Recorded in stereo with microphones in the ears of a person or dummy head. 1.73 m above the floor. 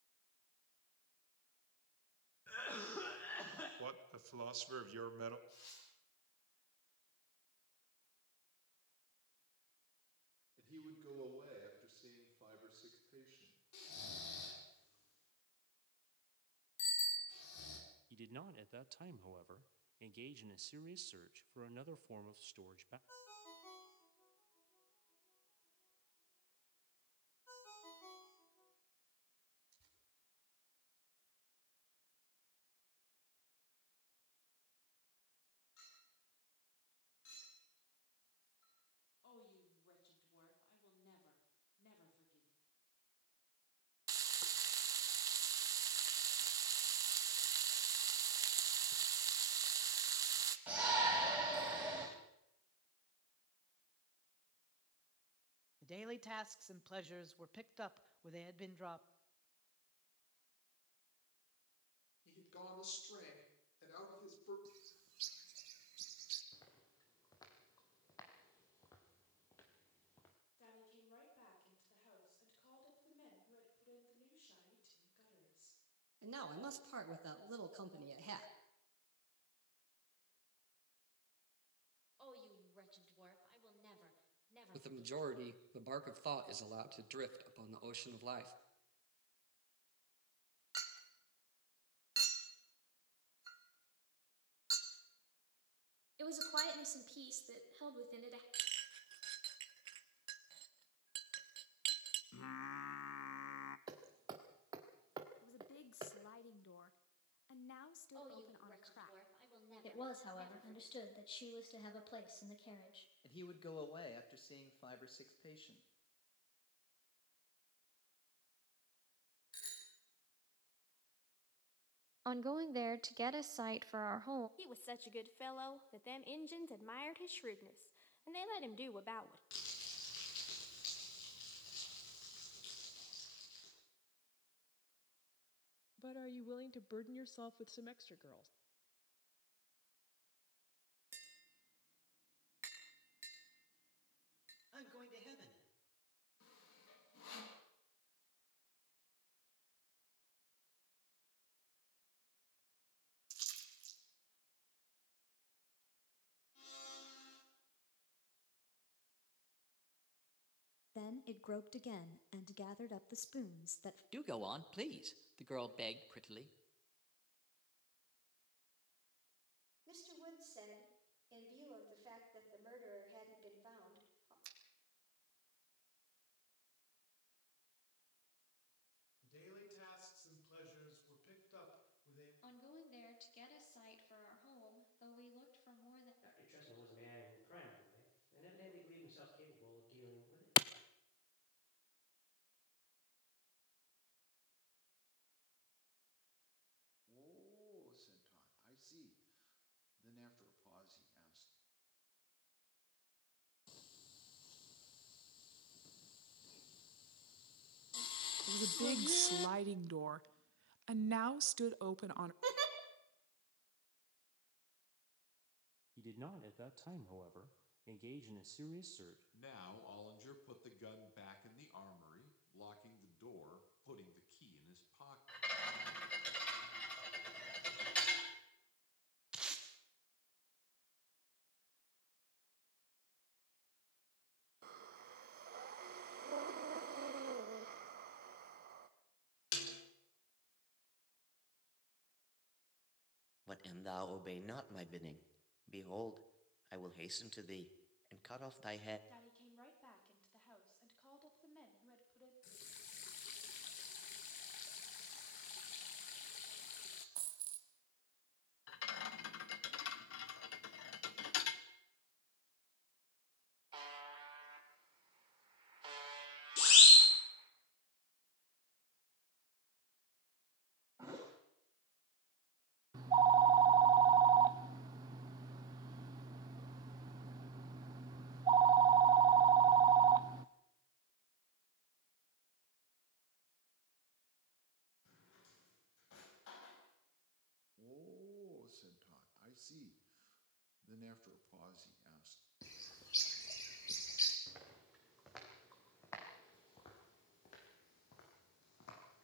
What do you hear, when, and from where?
2.5 s a cough: 10° left (ahead or behind), 2.5 m
3.8 s a man speaking: 80° right, 2 m
5.5 s tearing paper: 55° left (ahead or behind), 10 m
10.6 s a man speaking: 25° right (ahead or behind), 5.5 m
13.7 s snoring: 85° left, 5 m
16.8 s a bicycle bell: 60° left (ahead or behind), 4 m
18.1 s a man speaking: 50° right (ahead or behind), 0.9 m
23.1 s a ringtone: 15° left (ahead or behind), 3.5 m
29.7 s tearing paper: 55° right (ahead or behind), 6 m
35.8 s a clink: 75° left (ahead or behind), 9.5 m
39.2 s a woman speaking: 60° left (ahead or behind), 4.5 m
44.1 s frying: 20° right (ahead or behind), 1.1 m
50.7 s a shout: 5° right (ahead or behind), 10 m
55.8 s a man speaking: centre (ahead or behind), 0.9 m
62.2 s a woman speaking: 65° left (ahead or behind), 6.5 m
64.7 s a bird: 75° right (ahead or behind), 2.0 m
66.5 s footsteps: 25° left (ahead or behind), 3.5 m; by 70.4 s 10° left (ahead or behind), 1.7 m
70.6 s a woman speaking: 45° left (ahead or behind), 8.5 m
76.2 s a man speaking: 85° right, 1.9 m
82.2 s a woman speaking: 5° right (ahead or behind), 7 m
84.7 s a man speaking: 50° right (ahead or behind), 2 m
90.7 s a clink: 20° right (ahead or behind), 1.6 m
96.2 s a woman speaking: 60° right (ahead or behind), 3.5 m
98.5 s a clink: 25° right (ahead or behind), 0.9 m
102.3 s singing: 75° left (ahead or behind), 0.7 m
103.9 s hammering: 20° right (ahead or behind), 1.5 m
105.4 s a woman speaking: 65° left (ahead or behind), 1.5 m
108.1 s a woman speaking: 5° left (ahead or behind), 6.5 m
109.8 s a woman speaking: 25° left (ahead or behind), 3.5 m
113.2 s a man speaking: 30° left (ahead or behind), 2 m
119.5 s a bicycle bell: 25° left (ahead or behind), 4 m
122.2 s a woman speaking: 15° right (ahead or behind), 0.6 m
124.6 s a woman speaking: 10° left (ahead or behind), 1.1 m
129.5 s crumpling: 60° left (ahead or behind), 10 m
136.0 s a woman speaking: 20° left (ahead or behind), 0.7 m
141.1 s tapping: 15° right (ahead or behind), 4 m
144.7 s a man speaking: 5° right (ahead or behind), 6 m
146.4 s sawing: 75° left (ahead or behind), 4 m
153.3 s a splash: 80° right, 3 m
156.6 s a blender: 35° left (ahead or behind), 5 m
160.9 s a woman speaking: 50° left (ahead or behind), 1.0 m
164.1 s a man speaking: 5° right (ahead or behind), 1.5 m
169.9 s a woman speaking: 20° right (ahead or behind), 7.5 m
174.4 s a finger snap: 75° right (ahead or behind), 2.5 m
179.2 s a man speaking: 80° left, 9 m
182.4 s a woman speaking: 40° left (ahead or behind), 5 m
186.2 s a man speaking: 45° left (ahead or behind), 7.5 m
190.6 s a clap: 25° left (ahead or behind), 0.5 m
197.1 s a man speaking: 5° left (ahead or behind), 3.5 m
203.7 s singing: 30° left (ahead or behind), 0.8 m
208.5 s a woman speaking: 65° right (ahead or behind), 0.7 m
212.4 s a giggle: 70° right (ahead or behind), 1.9 m
216.0 s a man speaking: 15° right (ahead or behind), 1.1 m
219.3 s a man speaking: 70° left (ahead or behind), 2 m
225.3 s a rattle: 10° left (ahead or behind), 8.5 m
229.3 s tape being pulled: 5° right (ahead or behind), 1.8 m
234.6 s breathing: 45° right (ahead or behind), 0.9 m
239.5 s a snare drum: 75° left (ahead or behind), 4 m
243.5 s a man speaking: centre (ahead or behind), 1.7 m
249.1 s a woman speaking: 10° left (ahead or behind), 4.5 m
252.4 s a running tap: 35° left (ahead or behind), 1.1 m
257.1 s a dropped coin: 20° right (ahead or behind), 1.4 m
258.7 s a rattle: 75° left (ahead or behind), 1.2 m
263.7 s a buzzer: 25° right (ahead or behind), 3.5 m
266.6 s a siren: 75° left (ahead or behind), 5 m
271.0 s a thud: 15° right (ahead or behind), 10 m
272.9 s a phone ringing: 15° right (ahead or behind), 0.7 m
285.1 s a drawer: 70° left (ahead or behind), 4.5 m
287.8 s a man speaking: 45° right (ahead or behind), 2 m
292.6 s a bird: 15° left (ahead or behind), 1.5 m
294.5 s footsteps: 10° right (ahead or behind), 5.5 m; by 299.2 s 70° left (ahead or behind), 5 m